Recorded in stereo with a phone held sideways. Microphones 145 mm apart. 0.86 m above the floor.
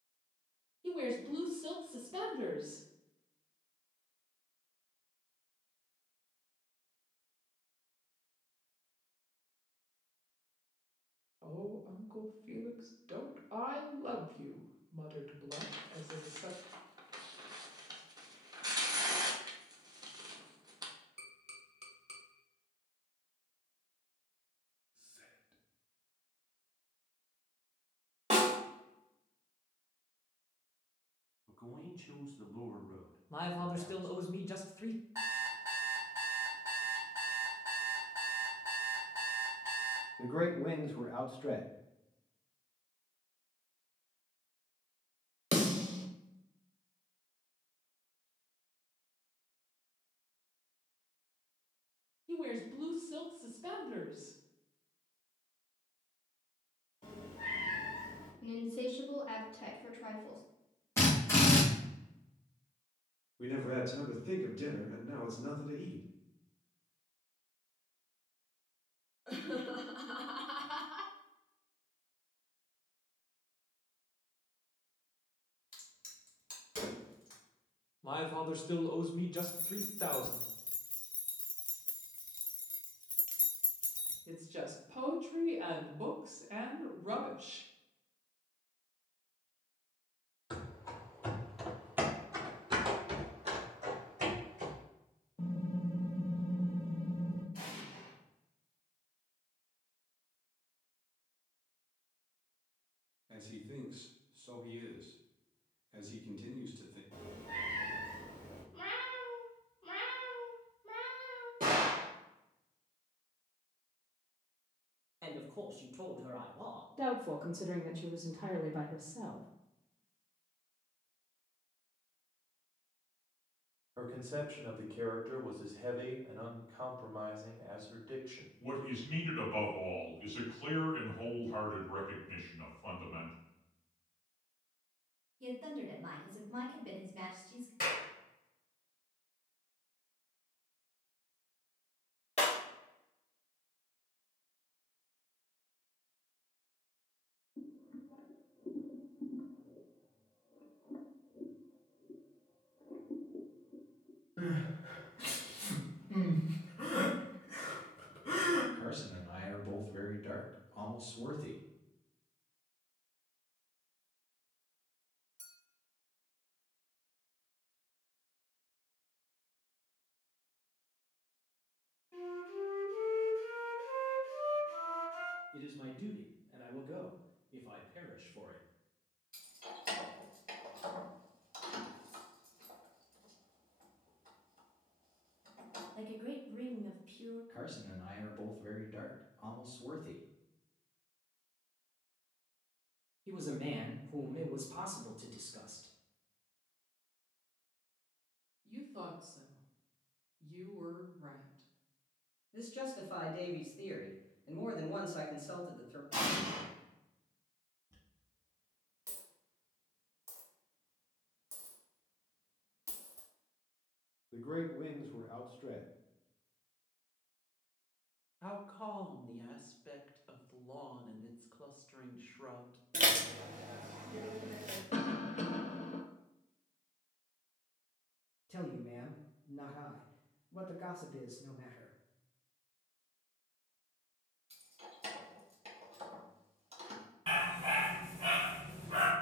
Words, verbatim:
He wears blue silk suspenders. "Oh, Uncle Felix, don't I love you," muttered Bluff as they were cut. But Gawain chose the lower road. My father still owes me just three... The great wings were outstretched. He wears blue silk suspenders. An insatiable appetite for trifles. We never had time to think of dinner, and now it's nothing to eat. My father still owes me just three thousand. It's just poetry and books and rubbish. As he thinks, so he is. As he continues to think. And of course you told her I won. Doubtful, considering that she was entirely by herself. Her conception of the character was as heavy and uncompromising as her diction. What is needed above all is a clear and wholehearted recognition of fundamental. He had thundered at Mike as if Mike had been His Majesty's... Carson and I are both very dark, almost swarthy. It is my duty, and I will go, if I perish for it. Like a great ring of pure... Carson and I are both very dark, almost swarthy. He was a man whom it was possible to disgust. You thought so. You were right. This justified Davy's theory, and more than once I consulted the third. The great wings were outstretched. How calm the aspect of the lawn and its clustering shrubs. Tell you, ma'am, not I. What the gossip is, no matter.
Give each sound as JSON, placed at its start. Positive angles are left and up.
{"t": 0.8, "sound": "a woman speaking", "side_deg": -35, "distance_m": 0.8}
{"t": 11.4, "sound": "a woman speaking", "side_deg": -55, "distance_m": 1.1}
{"t": 15.5, "sound": "tearing paper", "side_deg": -30, "distance_m": 0.5}
{"t": 21.2, "sound": "tapping", "side_deg": -50, "distance_m": 0.8}
{"t": 24.9, "sound": "whispering", "side_deg": -10, "distance_m": 0.6}
{"t": 28.3, "sound": "a snare drum", "side_deg": -50, "distance_m": 1.8}
{"t": 31.5, "sound": "a man speaking", "side_deg": 30, "distance_m": 1.2}
{"t": 33.3, "sound": "a man speaking", "side_deg": 20, "distance_m": 0.6}
{"t": 35.1, "sound": "an alarm clock", "side_deg": -20, "distance_m": 1.3}
{"t": 40.2, "sound": "a man speaking", "side_deg": 35, "distance_m": 0.7}
{"t": 45.5, "sound": "a snare drum", "side_deg": -55, "distance_m": 0.8}
{"t": 52.3, "sound": "a woman speaking", "side_deg": -30, "distance_m": 1.8}
{"t": 57.0, "sound": "a cat meowing", "side_deg": 70, "distance_m": 1.3}
{"t": 58.4, "sound": "a woman speaking", "side_deg": 40, "distance_m": 1.2}
{"t": 61.0, "sound": "a drill", "side_deg": 20, "distance_m": 1.1}
{"t": 63.4, "sound": "a man speaking", "side_deg": 50, "distance_m": 1.4}
{"t": 69.3, "sound": "laughter", "side_deg": -5, "distance_m": 0.8}
{"t": 75.7, "sound": "a crack", "side_deg": 70, "distance_m": 1.5}
{"t": 78.0, "sound": "a man speaking", "side_deg": 30, "distance_m": 0.6}
{"t": 79.4, "sound": "keys jangling", "side_deg": 65, "distance_m": 0.5}
{"t": 84.3, "sound": "a woman speaking", "side_deg": -55, "distance_m": 0.8}
{"t": 90.5, "sound": "running footsteps", "side_deg": 35, "distance_m": 1.0}
{"t": 95.4, "sound": "typing on a keyboard", "side_deg": 50, "distance_m": 0.8}
{"t": 97.5, "sound": "an explosion", "side_deg": 80, "distance_m": 1.8}
{"t": 103.3, "sound": "a man speaking", "side_deg": -35, "distance_m": 1.0}
{"t": 107.1, "sound": "a cat meowing", "side_deg": 55, "distance_m": 1.3}
{"t": 108.7, "sound": "a cat meowing", "side_deg": 40, "distance_m": 1.6}
{"t": 111.6, "sound": "a gunshot", "side_deg": -70, "distance_m": 1.3}
{"t": 115.2, "sound": "a man speaking", "side_deg": -20, "distance_m": 0.9}
{"t": 117.0, "sound": "a woman speaking", "side_deg": -45, "distance_m": 1.4}
{"t": 124.0, "sound": "a man speaking", "side_deg": -35, "distance_m": 1.8}
{"t": 128.6, "sound": "a man speaking", "side_deg": 45, "distance_m": 1.7}
{"t": 135.4, "sound": "a woman speaking", "side_deg": -60, "distance_m": 1.6}
{"t": 137.8, "sound": "a clap", "side_deg": 85, "distance_m": 2.0}
{"t": 142.4, "sound": "breaking glass", "side_deg": 45, "distance_m": 1.4}
{"t": 147.6, "sound": "boiling", "side_deg": 35, "distance_m": 0.6}
{"t": 154.4, "sound": "crying", "side_deg": 40, "distance_m": 1.3}
{"t": 158.7, "sound": "a man speaking", "side_deg": 45, "distance_m": 1.4}
{"t": 165.4, "sound": "a clink", "side_deg": -60, "distance_m": 0.7}
{"t": 172.1, "sound": "a flute", "side_deg": 15, "distance_m": 1.2}
{"t": 175.5, "sound": "a man speaking", "side_deg": -40, "distance_m": 1.1}
{"t": 179.3, "sound": "keys jangling", "side_deg": -75, "distance_m": 1.2}
{"t": 185.9, "sound": "a woman speaking", "side_deg": -55, "distance_m": 1.4}
{"t": 187.5, "sound": "a man speaking", "side_deg": 5, "distance_m": 1.1}
{"t": 193.3, "sound": "a man speaking", "side_deg": -45, "distance_m": 0.9}
{"t": 198.7, "sound": "a woman speaking", "side_deg": -60, "distance_m": 1.4}
{"t": 202.5, "sound": "a man speaking", "side_deg": 65, "distance_m": 1.4}
{"t": 206.1, "sound": "an explosion", "side_deg": -55, "distance_m": 1.9}
{"t": 207.9, "sound": "a dropped coin", "side_deg": -20, "distance_m": 0.8}
{"t": 214.3, "sound": "a man speaking", "side_deg": 35, "distance_m": 0.5}
{"t": 218.4, "sound": "a woman speaking", "side_deg": 10, "distance_m": 0.6}
{"t": 222.9, "sound": "dishes clattering", "side_deg": -65, "distance_m": 0.6}
{"t": 224.9, "sound": "a cough", "side_deg": 50, "distance_m": 0.6}
{"t": 228.5, "sound": "a man speaking", "side_deg": 45, "distance_m": 0.6}
{"t": 234.5, "sound": "keys jangling", "side_deg": -45, "distance_m": 0.8}
{"t": 237.3, "sound": "a dog barking", "side_deg": -45, "distance_m": 1.9}